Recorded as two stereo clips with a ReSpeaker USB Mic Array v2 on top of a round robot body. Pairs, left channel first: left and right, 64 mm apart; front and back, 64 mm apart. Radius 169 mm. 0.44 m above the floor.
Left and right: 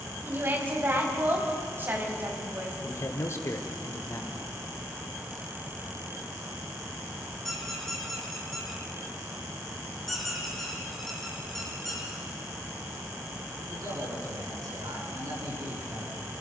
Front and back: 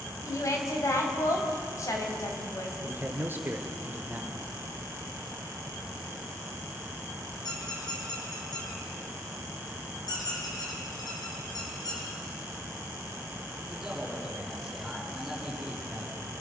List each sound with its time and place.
0.3 s a woman speaking: 35° right, 3.5 m
2.8 s a man speaking: 125° left, 2 m
7.5 s a squeak: straight ahead, 4 m
13.6 s a man speaking: 90° right, 8 m